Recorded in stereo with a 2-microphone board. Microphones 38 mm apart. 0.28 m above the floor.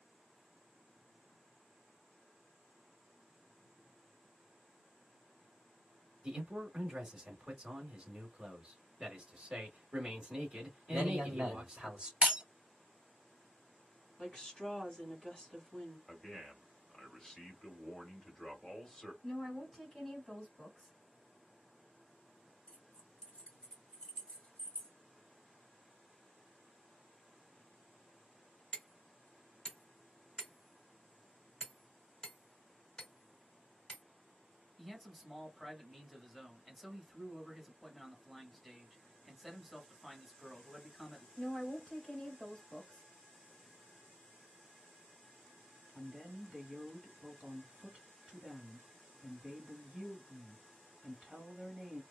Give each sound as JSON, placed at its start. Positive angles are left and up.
{"t": 6.2, "sound": "a man speaking", "side_deg": -20, "distance_m": 1.0}
{"t": 10.9, "sound": "a man speaking", "side_deg": -25, "distance_m": 1.5}
{"t": 12.2, "sound": "breaking glass", "side_deg": -35, "distance_m": 1.3}
{"t": 14.2, "sound": "a woman speaking", "side_deg": 15, "distance_m": 1.7}
{"t": 16.1, "sound": "a man speaking", "side_deg": 20, "distance_m": 1.1}
{"t": 19.2, "sound": "a woman speaking", "side_deg": 10, "distance_m": 1.7}
{"t": 22.7, "sound": "keys jangling", "side_deg": 30, "distance_m": 0.9}
{"t": 28.7, "sound": "hammering", "side_deg": 15, "distance_m": 1.5}
{"t": 34.8, "sound": "a man speaking", "side_deg": -5, "distance_m": 1.0}
{"t": 41.4, "sound": "a woman speaking", "side_deg": 30, "distance_m": 1.2}
{"t": 46.0, "sound": "a woman speaking", "side_deg": -30, "distance_m": 1.0}